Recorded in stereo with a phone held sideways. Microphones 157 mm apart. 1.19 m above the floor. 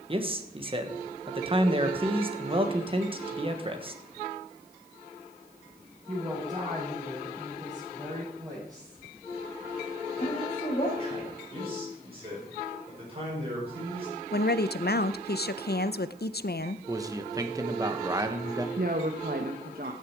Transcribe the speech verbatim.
Yes, he said. At the time they are pleased and well content to be at rest. You will die here in this very place. Yes, he said. At the time they are pleased. When ready to mount, he shook hands with each man. Was he thinking about riding them? No, replied Uncle John.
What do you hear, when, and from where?
0.1 s a man speaking: 35° right (ahead or behind), 1.4 m
6.1 s a woman speaking: 25° right (ahead or behind), 6.5 m
10.2 s a woman speaking: 30° left (ahead or behind), 5.5 m
11.5 s a man speaking: 35° right (ahead or behind), 6 m
14.3 s a woman speaking: 75° left (ahead or behind), 0.6 m
16.9 s a man speaking: 20° right (ahead or behind), 1.1 m
18.8 s a woman speaking: 60° right (ahead or behind), 1.0 m